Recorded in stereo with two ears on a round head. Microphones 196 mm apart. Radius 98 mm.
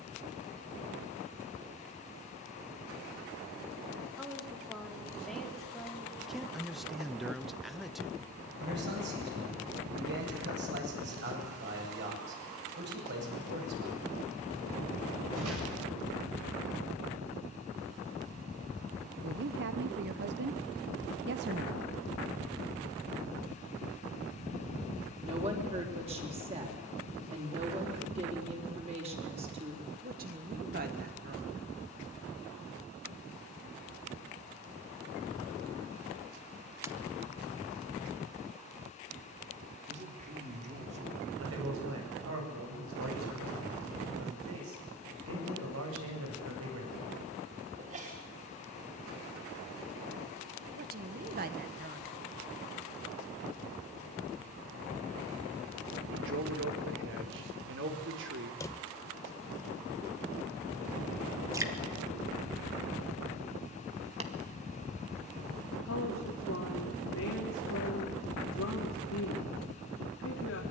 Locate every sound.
4.2 s a woman speaking: centre (ahead or behind), 4.5 m
6.2 s a man speaking: centre (ahead or behind), 1.0 m
8.6 s a man speaking: 55° right (ahead or behind), 8.5 m
15.3 s a whoosh: 80° right, 8 m
19.2 s a woman speaking: 55° right (ahead or behind), 0.8 m
25.2 s a woman speaking: 30° right (ahead or behind), 5 m
30.0 s a woman speaking: 45° right (ahead or behind), 3 m
36.8 s a ringtone: 15° right (ahead or behind), 1.4 m
39.9 s a man speaking: 35° right (ahead or behind), 4 m
41.4 s a man speaking: 70° right (ahead or behind), 9 m
47.8 s a sneeze: 35° right (ahead or behind), 6.5 m
50.8 s a woman speaking: 45° right (ahead or behind), 1.7 m
56.1 s a man speaking: 60° right (ahead or behind), 4 m
58.6 s a drawer: 15° left (ahead or behind), 0.8 m
61.5 s dripping: 15° right (ahead or behind), 2 m
64.2 s tapping: 30° right (ahead or behind), 2 m
65.8 s a woman speaking: 70° left (ahead or behind), 3.5 m